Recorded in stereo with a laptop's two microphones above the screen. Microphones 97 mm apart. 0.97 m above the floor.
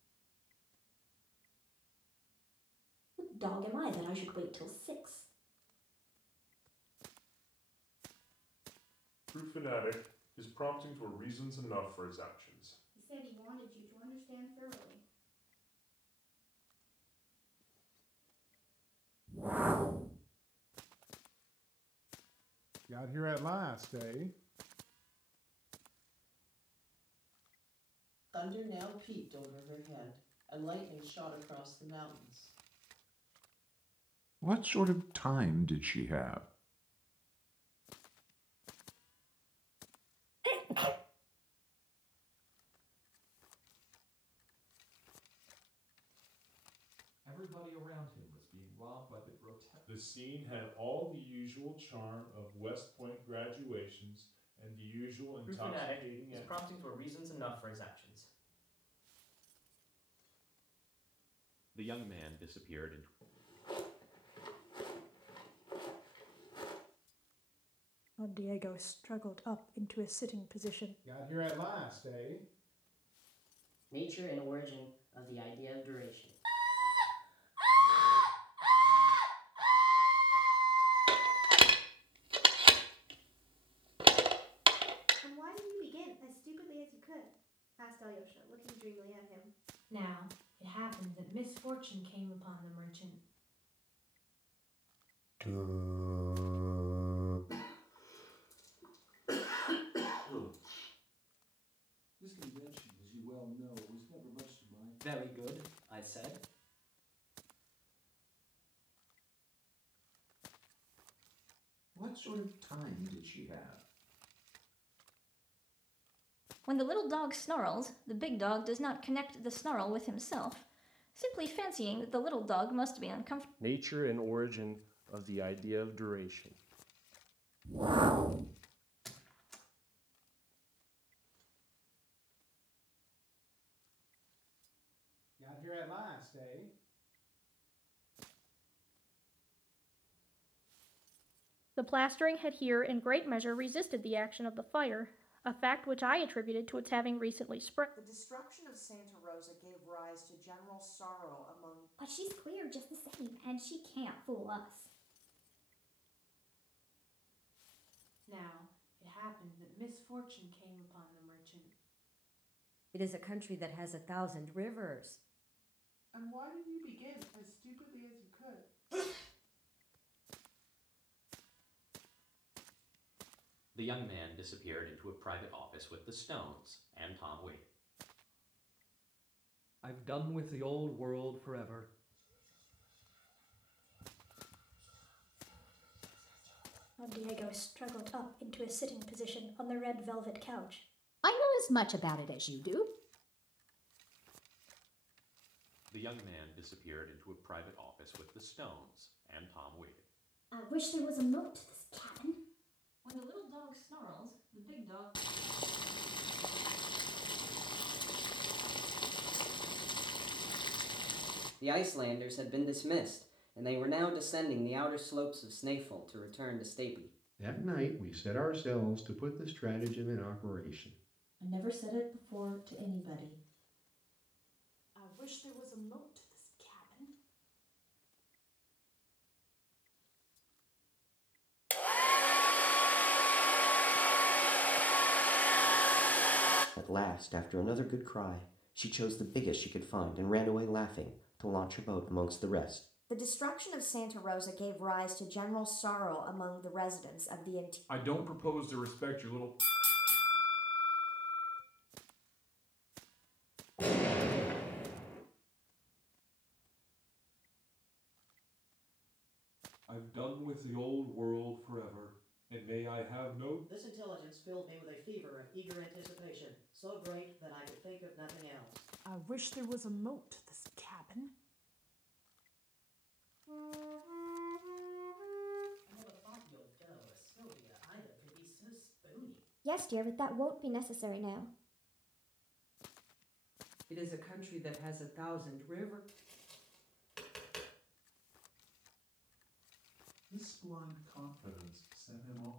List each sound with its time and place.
3.2 s a woman speaking: 80° right, 3.5 m
9.3 s a man speaking: 70° left (ahead or behind), 3.5 m
12.9 s a woman speaking: 85° right, 4.5 m
19.3 s a whoosh: 20° right (ahead or behind), 1.0 m
22.9 s a man speaking: 35° right (ahead or behind), 0.6 m
28.3 s a woman speaking: 55° right (ahead or behind), 5.5 m
34.4 s a man speaking: 15° right (ahead or behind), 0.6 m
40.4 s a sneeze: 55° right (ahead or behind), 0.6 m
47.2 s a man speaking: 75° right (ahead or behind), 6 m
49.9 s a man speaking: 80° right, 6 m
55.5 s a man speaking: 45° left (ahead or behind), 3 m
61.8 s a man speaking: 15° right (ahead or behind), 1.0 m
63.2 s a drawer: 55° left (ahead or behind), 1.1 m
68.2 s a woman speaking: 25° left (ahead or behind), 0.6 m
71.0 s a man speaking: 80° right, 3.5 m
73.9 s a man speaking: 35° left (ahead or behind), 2.5 m
76.5 s a scream: 50° right (ahead or behind), 0.7 m
81.1 s a dropped coin: 65° right (ahead or behind), 0.8 m
85.2 s a woman speaking: 40° right (ahead or behind), 1.9 m
89.9 s a woman speaking: 80° right, 4 m
95.4 s singing: 25° right (ahead or behind), 0.9 m
97.5 s a cough: 40° left (ahead or behind), 3 m
102.2 s a man speaking: 85° right, 7 m
105.0 s a man speaking: 15° right (ahead or behind), 3 m
112.0 s a man speaking: 55° right (ahead or behind), 4 m
116.7 s a woman speaking: 5° left (ahead or behind), 1.2 m
123.6 s a man speaking: 35° right (ahead or behind), 0.7 m
127.7 s a whoosh: 55° right (ahead or behind), 0.6 m
129.1 s a squeak: centre (ahead or behind), 1.0 m
135.4 s a man speaking: 80° right, 6.5 m
141.8 s a woman speaking: 15° right (ahead or behind), 0.5 m
148.0 s a woman speaking: 35° left (ahead or behind), 2.5 m
152.0 s a woman speaking: 75° right (ahead or behind), 1.3 m
158.3 s a woman speaking: 60° right (ahead or behind), 1.9 m
162.9 s a woman speaking: 25° right (ahead or behind), 1.0 m
166.1 s a woman speaking: 85° right, 7 m
168.9 s a sneeze: 5° left (ahead or behind), 2 m
173.8 s a man speaking: 50° right (ahead or behind), 2.5 m
179.8 s a man speaking: 15° right (ahead or behind), 0.8 m
182.1 s whispering: 55° right (ahead or behind), 1.2 m
187.0 s a woman speaking: centre (ahead or behind), 2.5 m
191.2 s a woman speaking: 45° left (ahead or behind), 0.7 m
195.9 s a man speaking: 40° right (ahead or behind), 1.6 m
200.5 s a woman speaking: 75° left (ahead or behind), 2.5 m
203.0 s a woman speaking: 85° right, 7.5 m
205.2 s boiling: 55° left (ahead or behind), 0.6 m
211.6 s a man speaking: 55° right (ahead or behind), 1.5 m
217.4 s a man speaking: 10° right (ahead or behind), 1.3 m
221.4 s a woman speaking: 65° right (ahead or behind), 6.5 m
224.9 s a woman speaking: 80° left, 3 m
231.7 s a hair dryer: 15° left (ahead or behind), 0.5 m
236.8 s a man speaking: 55° left (ahead or behind), 1.1 m
243.1 s a woman speaking: 60° left (ahead or behind), 1.3 m
247.9 s a man speaking: 25° left (ahead or behind), 1.4 m
249.6 s a bell: 65° left (ahead or behind), 1.7 m
253.8 s an explosion: 20° left (ahead or behind), 2.5 m
259.9 s a man speaking: 80° right, 6 m
263.7 s a man speaking: 60° right (ahead or behind), 5 m
269.1 s a woman speaking: 25° right (ahead or behind), 0.6 m
273.5 s a flute: 45° right (ahead or behind), 1.2 m
275.9 s a man speaking: 60° right (ahead or behind), 7.5 m
279.6 s a woman speaking: 50° right (ahead or behind), 0.9 m
283.9 s a woman speaking: 20° right (ahead or behind), 1.6 m
286.1 s tapping: 5° left (ahead or behind), 1.7 m
290.3 s a man speaking: 85° right, 5.5 m